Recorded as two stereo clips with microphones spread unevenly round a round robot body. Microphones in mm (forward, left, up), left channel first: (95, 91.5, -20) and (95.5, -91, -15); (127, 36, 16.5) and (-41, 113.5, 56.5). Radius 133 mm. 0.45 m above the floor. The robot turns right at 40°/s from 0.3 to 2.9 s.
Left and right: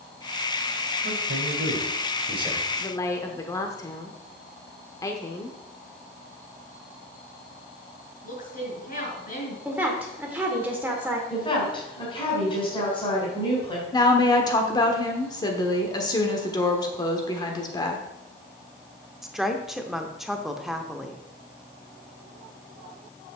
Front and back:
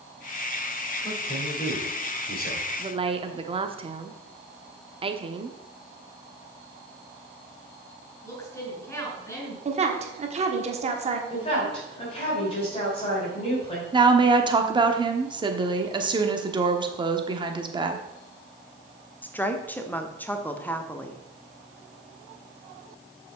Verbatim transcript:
"What can you do?" she said. "The Lay of the Glass Town." eighteen. Look steady, count, then. In fact, a cabby just outside. In fact, a cabby just outside New Place. "Now may I talk about him?" said Lily, as soon as the door was closed behind his back. Striped Chipmunk chuckled happily.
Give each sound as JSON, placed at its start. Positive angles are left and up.
{"t": 1.0, "sound": "a man speaking", "azimuth_deg": -85, "distance_m": 2.0}
{"t": 2.8, "sound": "a woman speaking", "azimuth_deg": 110, "distance_m": 0.8}
{"t": 8.2, "sound": "a woman speaking", "azimuth_deg": 50, "distance_m": 5.5}
{"t": 9.7, "sound": "a woman speaking", "azimuth_deg": -165, "distance_m": 1.2}
{"t": 11.3, "sound": "a woman speaking", "azimuth_deg": 30, "distance_m": 3.5}
{"t": 13.9, "sound": "a woman speaking", "azimuth_deg": 100, "distance_m": 1.2}
{"t": 19.2, "sound": "a woman speaking", "azimuth_deg": 0, "distance_m": 0.8}